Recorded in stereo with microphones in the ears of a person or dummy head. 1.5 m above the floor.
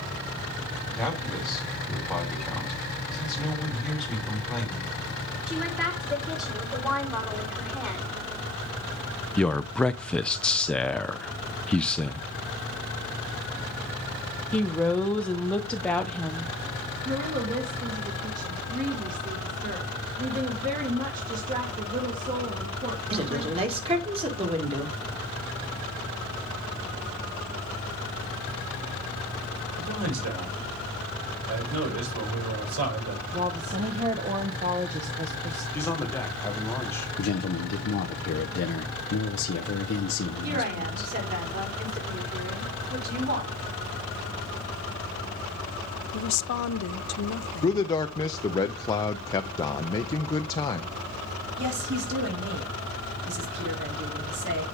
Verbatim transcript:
Doubtless, replied the Count, since no one hears me complain. She went back to the kitchen with the wine bottle in her hand. Your breakfast, sir, he said. He rose and looked about him. Marilla whisked into the kitchen, grievously disturbed, leaving a very much distracted little soul in the porch. There's little lace curtains at the window. The blinds down. I had noticed when we were outside that while the sunny-haired ornithologist was pursued. He's on the deck having lunch. The gentleman did not appear at dinner, nor was he ever again seen. Here I am, said Vandal, instantly appearing. What do you want? He responded to nothing. Through the darkness, the red cloud kept on, making good time. Yes, he's doing me, Missus Peter Van Deulen would say,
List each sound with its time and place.
0.9 s a man speaking: centre (ahead or behind), 3.5 m
5.5 s a woman speaking: 5° right (ahead or behind), 3.5 m
9.4 s a man speaking: 5° left (ahead or behind), 0.5 m
14.5 s a woman speaking: 5° left (ahead or behind), 1.2 m
17.1 s a woman speaking: 45° right (ahead or behind), 2 m
23.1 s a woman speaking: 35° right (ahead or behind), 2 m
29.8 s a man speaking: 80° right, 6 m
33.3 s a woman speaking: 35° right (ahead or behind), 1.0 m
35.7 s a man speaking: 15° left (ahead or behind), 1.9 m
37.2 s a man speaking: 60° left (ahead or behind), 0.9 m
40.4 s a woman speaking: 55° right (ahead or behind), 4.5 m
46.1 s a woman speaking: 80° left, 0.7 m
47.6 s a man speaking: 20° left (ahead or behind), 0.6 m
51.6 s a woman speaking: 65° right (ahead or behind), 4 m